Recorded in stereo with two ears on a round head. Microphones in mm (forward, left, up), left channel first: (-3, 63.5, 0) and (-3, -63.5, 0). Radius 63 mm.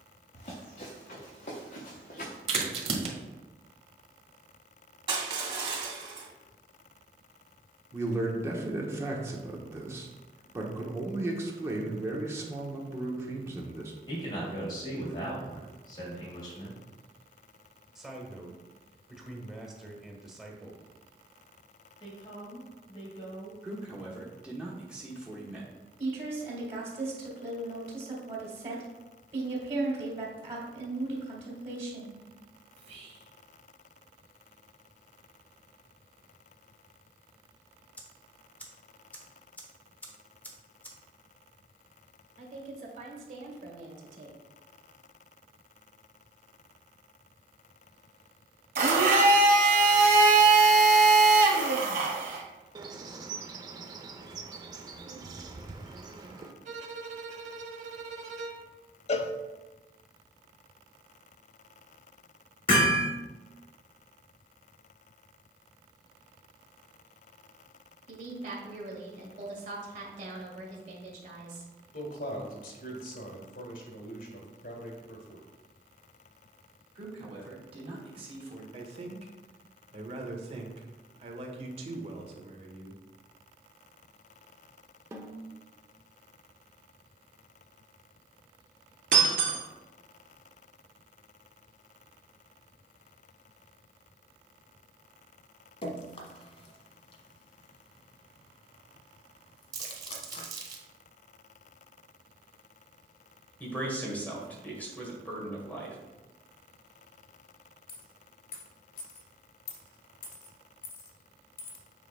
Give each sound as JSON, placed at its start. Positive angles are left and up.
{"t": 0.3, "sound": "running footsteps", "side_deg": 45, "distance_m": 3.5}
{"t": 2.5, "sound": "a crack", "side_deg": -45, "distance_m": 1.5}
{"t": 5.1, "sound": "crushing", "side_deg": -35, "distance_m": 2.0}
{"t": 7.9, "sound": "a man speaking", "side_deg": -20, "distance_m": 1.0}
{"t": 14.1, "sound": "a man speaking", "side_deg": 30, "distance_m": 2.5}
{"t": 17.9, "sound": "a man speaking", "side_deg": -5, "distance_m": 1.4}
{"t": 22.0, "sound": "a woman speaking", "side_deg": 35, "distance_m": 2.5}
{"t": 23.6, "sound": "a man speaking", "side_deg": -10, "distance_m": 0.9}
{"t": 26.0, "sound": "a woman speaking", "side_deg": -45, "distance_m": 2.5}
{"t": 32.7, "sound": "whispering", "side_deg": -50, "distance_m": 2.0}
{"t": 38.0, "sound": "ticking", "side_deg": 10, "distance_m": 1.0}
{"t": 42.4, "sound": "a woman speaking", "side_deg": -55, "distance_m": 2.0}
{"t": 48.8, "sound": "a blender", "side_deg": -65, "distance_m": 1.6}
{"t": 52.8, "sound": "a bird", "side_deg": -25, "distance_m": 0.7}
{"t": 56.6, "sound": "a violin", "side_deg": -55, "distance_m": 0.9}
{"t": 59.1, "sound": "a cowbell", "side_deg": 45, "distance_m": 0.5}
{"t": 62.7, "sound": "hammering", "side_deg": 40, "distance_m": 3.5}
{"t": 68.1, "sound": "a woman speaking", "side_deg": -55, "distance_m": 1.7}
{"t": 71.9, "sound": "a man speaking", "side_deg": 65, "distance_m": 1.7}
{"t": 77.0, "sound": "a man speaking", "side_deg": -45, "distance_m": 2.5}
{"t": 78.7, "sound": "a man speaking", "side_deg": -45, "distance_m": 1.3}
{"t": 85.1, "sound": "a snare drum", "side_deg": -20, "distance_m": 0.9}
{"t": 89.1, "sound": "breaking glass", "side_deg": -65, "distance_m": 1.8}
{"t": 95.8, "sound": "dripping", "side_deg": 40, "distance_m": 1.1}
{"t": 99.7, "sound": "crumpling", "side_deg": -25, "distance_m": 1.3}
{"t": 103.6, "sound": "a man speaking", "side_deg": 10, "distance_m": 1.6}
{"t": 107.9, "sound": "a dropped coin", "side_deg": 85, "distance_m": 1.6}